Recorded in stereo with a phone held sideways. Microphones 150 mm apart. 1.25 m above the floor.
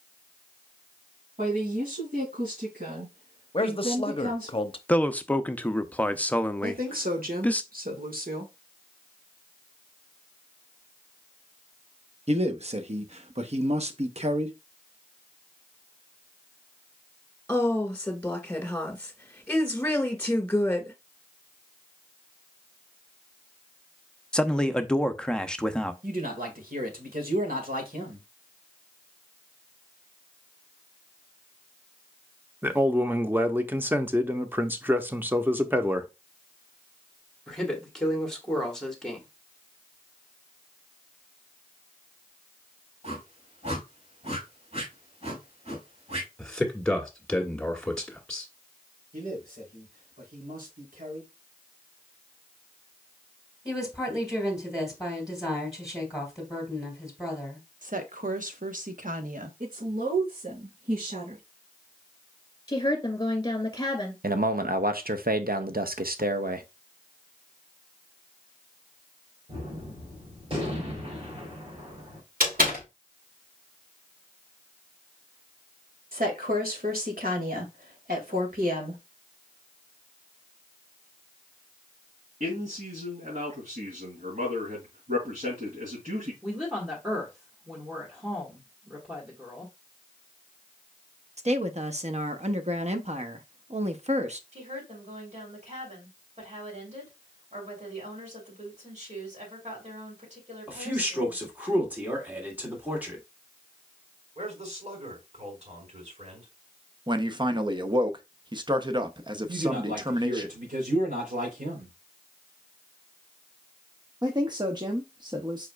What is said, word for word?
By the use of the acousticon... Where's the sluggard becomes... called? Fellow spoken to replied sullenly. I think so, Jim, this... said Lucille. He lives, said he, but he must be carried. Oh, said Blockhead Hans, it is really too good. Suddenly a door crashed without. You do not like to hear it, because you are not like him. The old woman gladly consented, and the prince dressed himself as a peddler. Prohibit the killing of squirrels as game. The thick dust deadened our footsteps. He lives, said he, but he must be carried. He was partly driven to this by a desire to shake off the burden of his brother. Set course for Sicania. It's loathsome, he shuddered. She heard them going down the cabin. In a moment I watched her fade down the dusky stairway. Set course for Sicania at four p m In season and out of season, her mother had represented as a duty. We live on the earth when we're at home, replied the girl. Stay with us in our underground empire, only first. She heard them going down the cabin, but how it ended, or whether the owners of the boots and shoes ever got their own particular... A few strokes of cruelty are added to the portrait. Where's the sluggard? Called Tom to his friend. When he finally awoke, he started up as if some determination. You do not like to hear it, because you are not like him. I think so, Jim, said Luce.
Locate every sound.
1.4 s a woman speaking: 75° right (ahead or behind), 2.5 m
3.5 s a man speaking: 40° left (ahead or behind), 0.6 m
4.9 s a man speaking: 10° left (ahead or behind), 0.5 m
6.6 s a woman speaking: 75° right (ahead or behind), 1.4 m
12.3 s a man speaking: 45° right (ahead or behind), 0.8 m
17.5 s a woman speaking: 10° left (ahead or behind), 1.6 m
24.3 s a man speaking: 5° left (ahead or behind), 0.6 m
26.0 s a man speaking: 75° right (ahead or behind), 1.7 m
32.6 s a man speaking: 15° right (ahead or behind), 0.6 m
37.5 s a man speaking: 5° left (ahead or behind), 1.7 m
43.0 s a whoosh: 45° right (ahead or behind), 4 m
46.4 s a man speaking: 5° left (ahead or behind), 1.8 m
49.1 s a man speaking: 80° right, 3.5 m
53.6 s a woman speaking: 5° right (ahead or behind), 1.9 m
57.8 s a woman speaking: 65° right (ahead or behind), 1.0 m
59.6 s a woman speaking: 80° right, 3.5 m
62.7 s a woman speaking: 25° left (ahead or behind), 2 m
64.2 s a man speaking: 85° right, 0.6 m
69.5 s a gunshot: 40° right (ahead or behind), 3 m
72.4 s a door slam: 85° right, 3.5 m
76.1 s a woman speaking: 80° right, 2 m
82.4 s a man speaking: 75° right (ahead or behind), 3 m
86.4 s a woman speaking: 5° right (ahead or behind), 1.7 m
91.4 s a woman speaking: 50° right (ahead or behind), 0.8 m
94.5 s a woman speaking: 55° right (ahead or behind), 4 m
100.7 s a man speaking: 10° right (ahead or behind), 2 m
104.3 s a man speaking: 50° right (ahead or behind), 4 m
107.1 s a man speaking: 30° right (ahead or behind), 0.7 m
109.5 s a man speaking: 75° right (ahead or behind), 3 m
114.2 s a woman speaking: 30° right (ahead or behind), 0.6 m